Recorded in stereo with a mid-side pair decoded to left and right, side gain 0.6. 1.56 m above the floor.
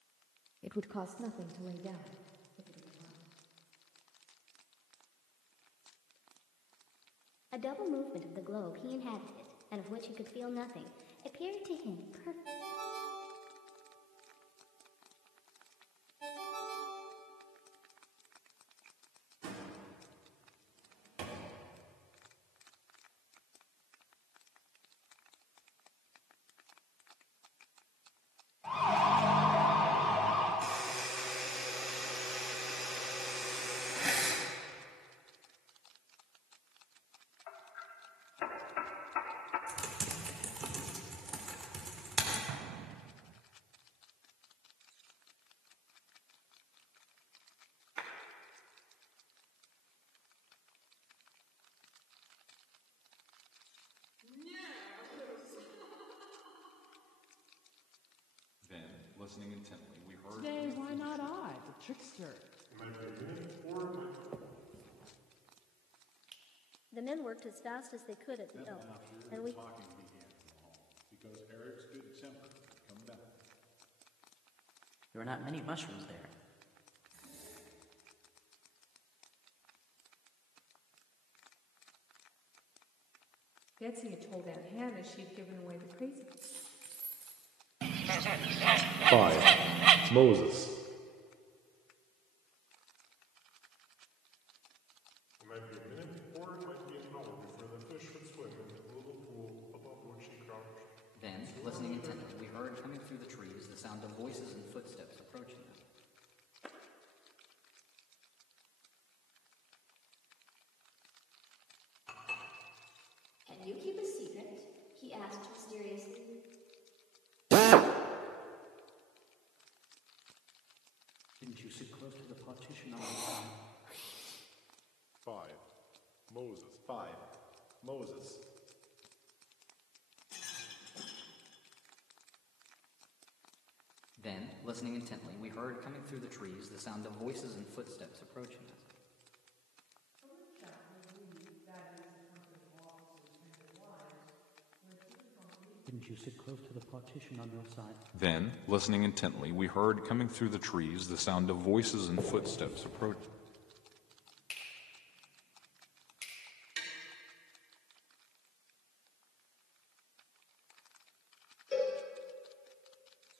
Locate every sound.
0.6 s a woman speaking: 20° left, 0.5 m; by 3.3 s 40° right, 4.5 m
7.5 s a woman speaking: 45° left, 1.6 m
12.4 s a ringtone: 35° right, 4 m
19.4 s a door slam: 65° right, 3 m
28.6 s a siren: 10° left, 7 m
30.6 s a buzzer: 20° right, 5 m
37.5 s hammering: 70° left, 2 m
39.7 s typing on a keyboard: 30° right, 2.5 m
42.5 s an explosion: 65° right, 0.5 m
48.0 s a clap: 40° right, 3 m
54.2 s laughter: 25° right, 5.5 m
58.6 s a man speaking: 10° right, 3 m
60.3 s a woman speaking: 45° left, 0.7 m
62.7 s a man speaking: 70° right, 5.5 m
64.3 s a finger snap: 30° right, 1.5 m
66.9 s a woman speaking: 30° left, 0.8 m
68.5 s a man speaking: 15° left, 3.5 m
75.1 s a man speaking: 5° right, 1.7 m
77.0 s a zipper: 35° right, 7.5 m
83.8 s a woman speaking: 10° left, 3 m
86.4 s a dropped coin: 45° right, 3 m
87.8 s a bird: 55° right, 0.8 m
89.1 s a man speaking: 55° right, 0.7 m
95.4 s a man speaking: 40° left, 5 m
101.2 s a man speaking: 50° left, 2.5 m
106.7 s a clap: 5° right, 2 m
112.1 s dishes clattering: 5° left, 3.5 m
113.5 s a woman speaking: 20° left, 6 m
117.5 s a drill: 70° right, 0.6 m
121.4 s a man speaking: 40° left, 2.5 m
123.0 s breathing: 25° left, 1.2 m
125.3 s a man speaking: 40° left, 1.1 m
126.9 s a man speaking: 20° left, 2.5 m
130.3 s a rattle: 60° left, 1.8 m
134.2 s a man speaking: 25° left, 2 m
140.2 s a woman speaking: 25° right, 8.5 m
145.9 s a man speaking: 30° right, 1.1 m
148.1 s a man speaking: 70° left, 0.5 m
152.2 s a finger snap: 20° left, 5.5 m
156.8 s tapping: 50° right, 4 m
161.7 s a cowbell: 20° left, 6 m